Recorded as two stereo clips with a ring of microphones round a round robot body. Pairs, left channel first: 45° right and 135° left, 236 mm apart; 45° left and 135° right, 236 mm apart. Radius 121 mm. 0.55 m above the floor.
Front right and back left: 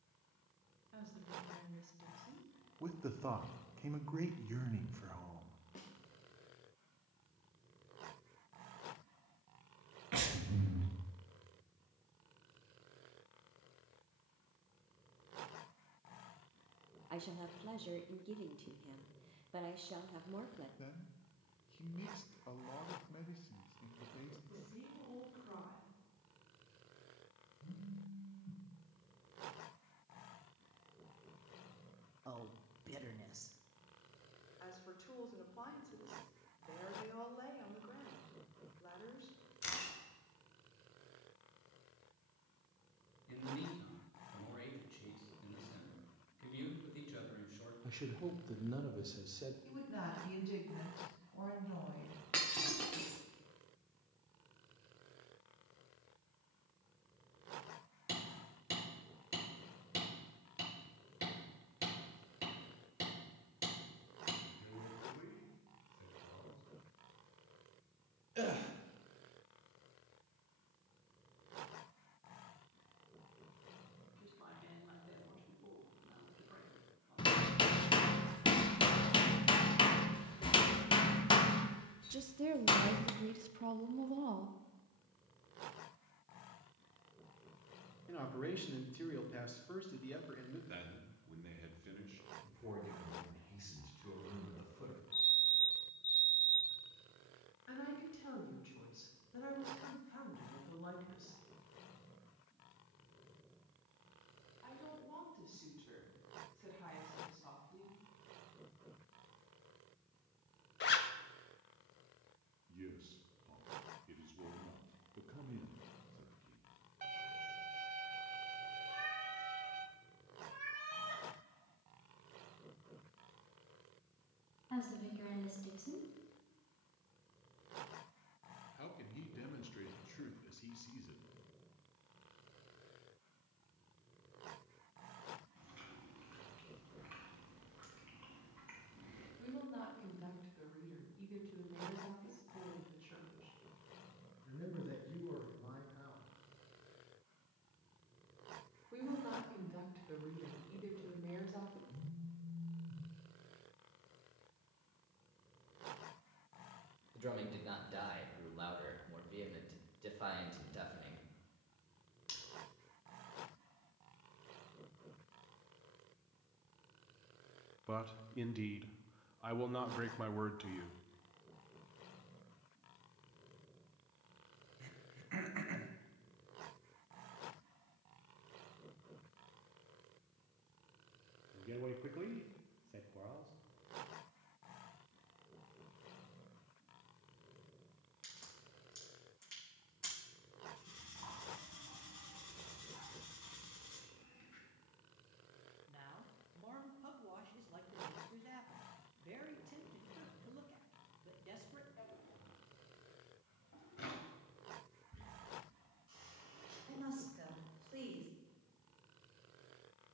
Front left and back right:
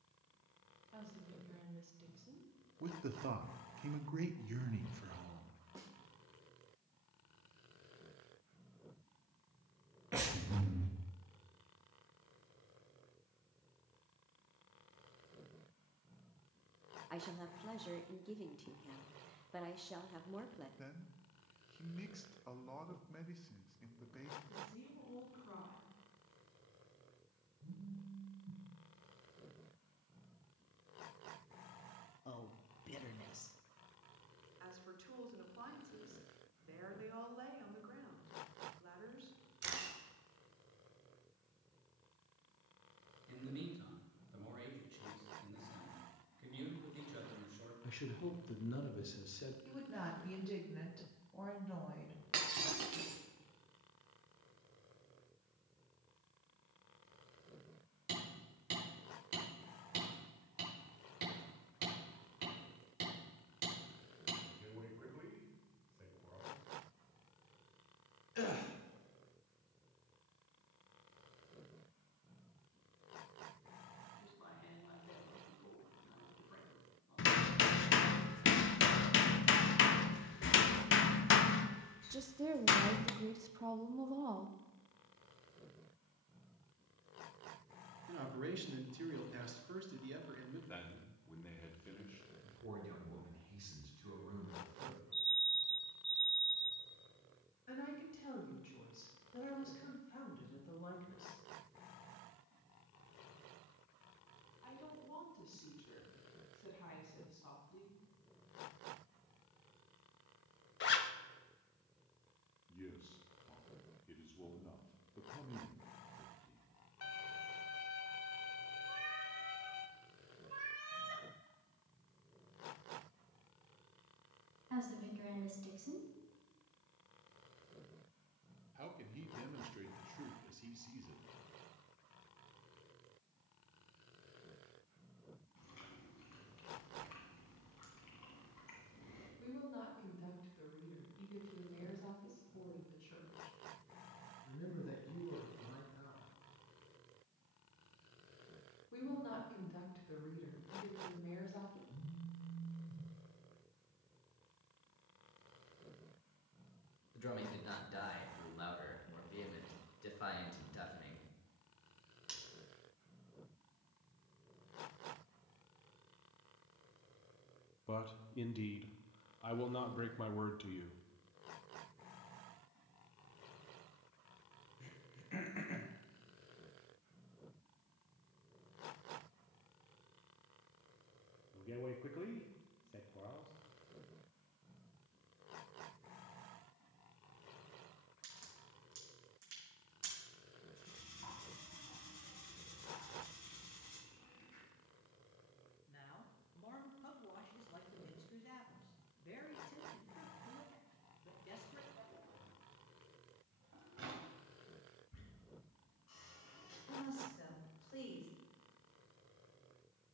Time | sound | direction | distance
0.9 | a woman speaking | 170° left | 1.7 m
2.8 | a man speaking | 150° right | 0.7 m
5.8 | a snare drum | 70° right | 1.0 m
10.1 | breathing | 150° left | 1.4 m
17.1 | a woman speaking | 135° left | 0.6 m
20.8 | a man speaking | 45° right | 0.7 m
24.5 | a woman speaking | 20° left | 5.5 m
27.6 | a phone buzzing | 100° right | 2.5 m
32.2 | a man speaking | 70° left | 0.7 m
34.6 | a woman speaking | 120° right | 1.8 m
39.6 | a camera shutter | 90° right | 1.7 m
43.3 | a man speaking | 90° right | 3 m
47.8 | a man speaking | 65° left | 1.1 m
49.6 | a woman speaking | 40° right | 2.5 m
52.3 | breaking glass | 130° right | 2.5 m
58.1 | hammering | 145° right | 4.5 m
64.5 | a man speaking | 55° right | 3 m
68.3 | a gasp | 70° left | 1.1 m
74.1 | a man speaking | 50° left | 5 m
77.2 | hammering | 20° left | 0.6 m
82.1 | a woman speaking | 160° left | 0.7 m
88.1 | a man speaking | 125° right | 1.5 m
90.7 | a man speaking | 125° left | 1.4 m
92.4 | a man speaking | 125° right | 5 m
95.1 | a fire alarm | 40° right | 3 m
97.7 | a woman speaking | 10° right | 3 m
104.6 | a woman speaking | 40° left | 4.5 m
110.8 | a zipper | straight ahead | 0.6 m
112.7 | a man speaking | 120° left | 0.9 m
117.0 | a violin | 75° left | 0.7 m
118.9 | a cat meowing | 105° right | 5.5 m
124.7 | a woman speaking | 115° right | 3.5 m
128.8 | a man speaking | 80° right | 1.1 m
135.6 | chewing | 50° left | 2.5 m
139.4 | a woman speaking | 50° left | 4 m
144.4 | a man speaking | 30° left | 4.5 m
148.9 | a woman speaking | 55° left | 2 m
151.9 | a phone buzzing | 40° left | 5.5 m
157.2 | a man speaking | 70° left | 1.6 m
162.3 | scissors | 50° right | 2.5 m
167.9 | a man speaking | 50° left | 0.6 m
174.8 | throat clearing | 110° left | 1.0 m
181.5 | a man speaking | 95° left | 1.0 m
188.2 | a crack | 130° right | 4.5 m
190.8 | cutlery clinking | 10° right | 2.5 m
195.9 | a man speaking | 85° left | 1.1 m
202.0 | a drawer | 95° right | 2 m
205.1 | a squeak | 65° left | 4.5 m
206.9 | a woman speaking | 85° left | 3 m